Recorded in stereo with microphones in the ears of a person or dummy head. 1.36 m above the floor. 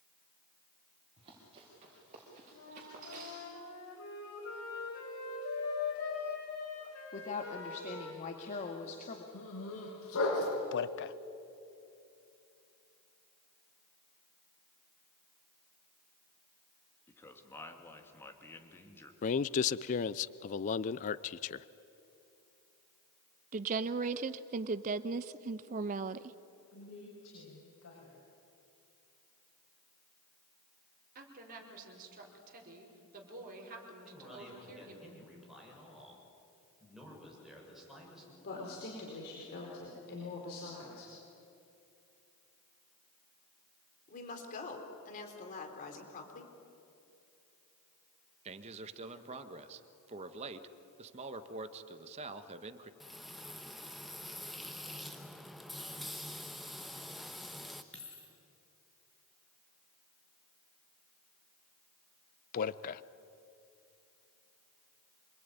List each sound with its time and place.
1.2 s running footsteps: 30° right (ahead or behind), 8 m; by 3.5 s 50° right (ahead or behind), 6 m
2.5 s a flute: 85° left, 6 m
7.1 s a woman speaking: 40° left (ahead or behind), 2 m
9.3 s a dog barking: 80° left, 7.5 m
10.7 s a man speaking: 60° left (ahead or behind), 0.8 m
17.1 s a man speaking: 10° left (ahead or behind), 3 m
19.2 s a man speaking: 35° left (ahead or behind), 0.5 m
23.5 s a woman speaking: 40° right (ahead or behind), 0.8 m
26.7 s a woman speaking: 80° left, 7.5 m
31.1 s a woman speaking: 45° right (ahead or behind), 5 m
34.0 s a man speaking: 5° right (ahead or behind), 7.5 m
38.4 s a woman speaking: 55° left (ahead or behind), 4.5 m
44.1 s a woman speaking: 40° left (ahead or behind), 4 m
48.5 s a man speaking: 35° right (ahead or behind), 1.4 m
53.0 s frying: centre (ahead or behind), 0.7 m
57.9 s a dropped coin: 5° left (ahead or behind), 7 m
62.5 s a man speaking: 45° left (ahead or behind), 0.7 m